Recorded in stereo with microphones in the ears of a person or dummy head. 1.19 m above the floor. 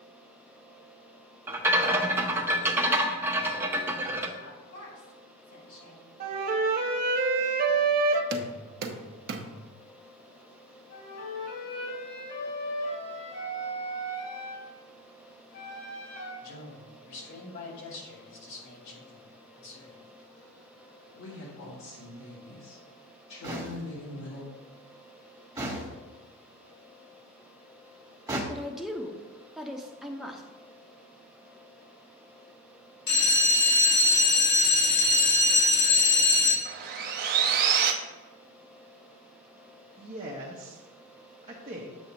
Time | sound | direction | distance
1.5 | a rattle | 10° right (ahead or behind) | 0.7 m
4.4 | a woman speaking | 70° left (ahead or behind) | 2.5 m
6.2 | a flute | 45° right (ahead or behind) | 0.6 m
8.3 | knocking | 50° right (ahead or behind) | 0.9 m
10.9 | a flute | 65° left (ahead or behind) | 3.5 m
16.4 | a man speaking | 65° left (ahead or behind) | 2.5 m
21.1 | a woman speaking | 65° left (ahead or behind) | 1.6 m
23.4 | knocking | 15° right (ahead or behind) | 1.3 m
28.5 | a woman speaking | centre (ahead or behind) | 0.7 m
33.1 | a bell | 60° left (ahead or behind) | 1.4 m
36.6 | sawing | 50° right (ahead or behind) | 0.8 m
40.0 | a woman speaking | 40° right (ahead or behind) | 1.0 m